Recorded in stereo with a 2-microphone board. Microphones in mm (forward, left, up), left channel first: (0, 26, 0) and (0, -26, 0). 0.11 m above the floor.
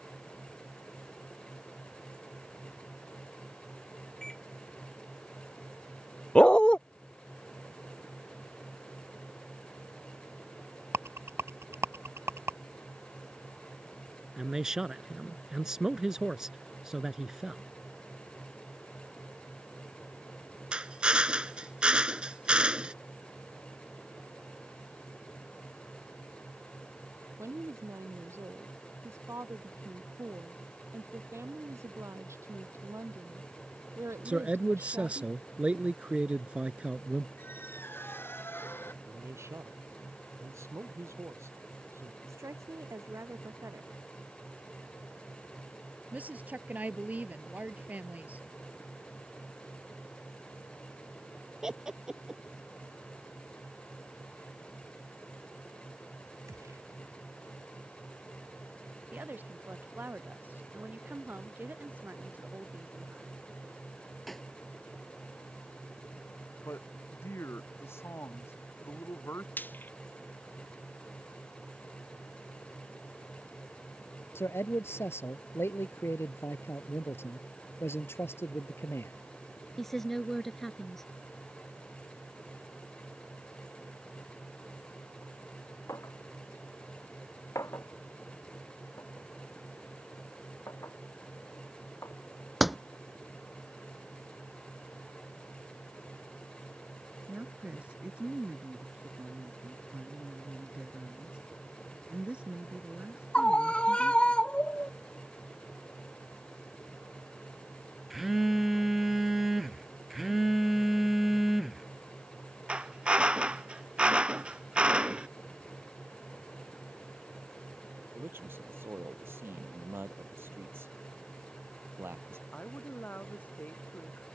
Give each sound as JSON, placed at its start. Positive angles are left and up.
{"t": 4.2, "sound": "a microwave", "side_deg": 10}
{"t": 6.3, "sound": "a dog barking", "side_deg": 25}
{"t": 10.9, "sound": "a rattle", "side_deg": -60}
{"t": 14.4, "sound": "a man speaking", "side_deg": -10}
{"t": 20.7, "sound": "a drill", "side_deg": -20}
{"t": 27.4, "sound": "a woman speaking", "side_deg": -60}
{"t": 34.2, "sound": "a man speaking", "side_deg": -25}
{"t": 37.4, "sound": "a squeak", "side_deg": 50}
{"t": 39.0, "sound": "a man speaking", "side_deg": -65}
{"t": 42.2, "sound": "a woman speaking", "side_deg": -65}
{"t": 46.1, "sound": "a woman speaking", "side_deg": -30}
{"t": 51.6, "sound": "laughter", "side_deg": -15}
{"t": 56.5, "sound": "a gunshot", "side_deg": -85}
{"t": 59.1, "sound": "a woman speaking", "side_deg": -40}
{"t": 64.3, "sound": "a pop", "side_deg": 5}
{"t": 66.6, "sound": "a man speaking", "side_deg": 50}
{"t": 69.6, "sound": "frying", "side_deg": 40}
{"t": 74.3, "sound": "a man speaking", "side_deg": 55}
{"t": 79.8, "sound": "a woman speaking", "side_deg": 5}
{"t": 85.9, "sound": "a clink", "side_deg": 65}
{"t": 92.6, "sound": "a door slam", "side_deg": -5}
{"t": 97.3, "sound": "a woman speaking", "side_deg": -25}
{"t": 103.3, "sound": "a scream", "side_deg": 20}
{"t": 108.1, "sound": "a phone buzzing", "side_deg": 0}
{"t": 112.7, "sound": "a drill", "side_deg": -25}
{"t": 118.1, "sound": "a man speaking", "side_deg": -45}
{"t": 122.5, "sound": "a woman speaking", "side_deg": 30}